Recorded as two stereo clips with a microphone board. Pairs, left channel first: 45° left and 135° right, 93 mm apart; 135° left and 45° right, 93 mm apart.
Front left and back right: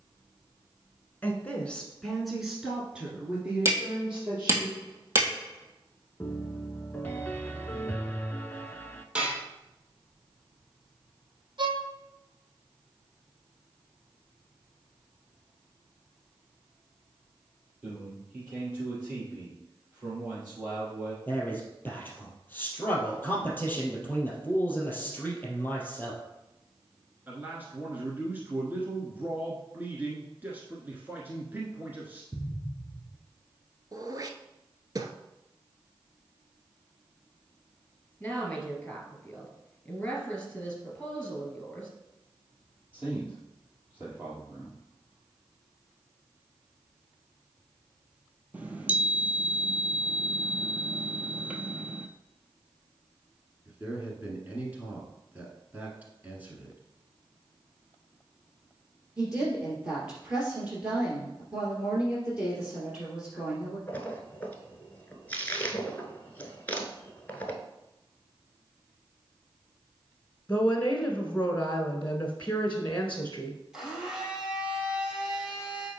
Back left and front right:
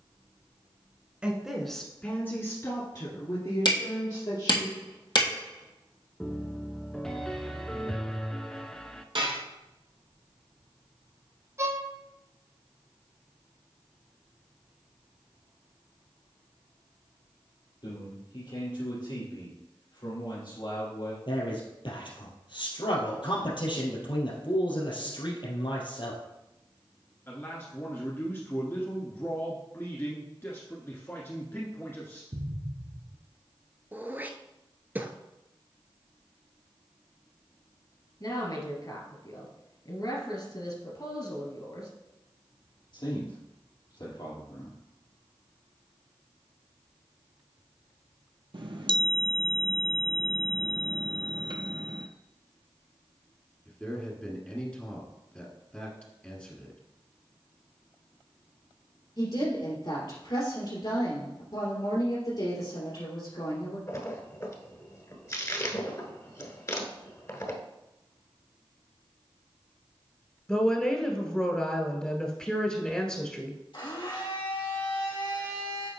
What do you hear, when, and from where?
1.2 s a woman speaking: 10° left, 1.2 m; by 4.7 s 155° left, 2.5 m
3.6 s hammering: 170° left, 1.7 m
6.2 s a piano: 60° left, 0.5 m
9.2 s dishes clattering: 60° right, 2 m
11.6 s a violin: 105° right, 0.7 m
17.8 s a man speaking: 145° left, 3.5 m
21.3 s a man speaking: 115° left, 3 m
27.3 s a man speaking: 175° left, 1.2 m
32.3 s an explosion: 25° right, 1.4 m
33.9 s throat clearing: 110° right, 0.7 m
38.2 s a woman speaking: 120° left, 2.5 m
42.9 s a man speaking: 155° left, 3 m
48.5 s a chime: 60° right, 0.7 m
53.6 s a man speaking: 170° right, 1.5 m
59.2 s a woman speaking: 145° left, 3 m
63.9 s a splash: 105° left, 1.0 m
70.5 s a woman speaking: 75° left, 1.1 m
73.7 s a blender: 145° left, 2 m